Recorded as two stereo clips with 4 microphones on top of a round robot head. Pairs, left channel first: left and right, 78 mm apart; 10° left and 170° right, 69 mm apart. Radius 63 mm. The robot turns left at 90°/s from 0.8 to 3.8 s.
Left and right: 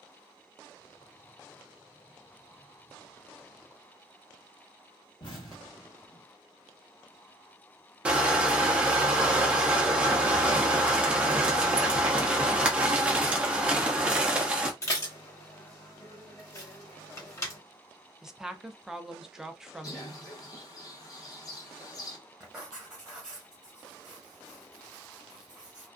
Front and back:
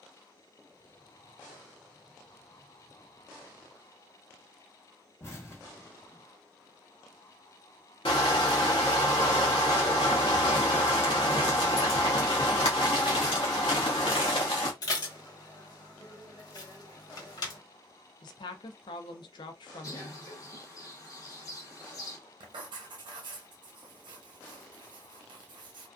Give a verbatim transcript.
His pack of problems dropped from him.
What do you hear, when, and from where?
5.2 s an explosion: 60° left, 1.3 m
8.1 s crushing: 15° right, 0.6 m
14.8 s dishes clattering: 40° left, 1.4 m
18.2 s a woman speaking: 5° right, 0.5 m
19.8 s a bird: 45° left, 1.1 m
22.4 s writing: 170° right, 0.9 m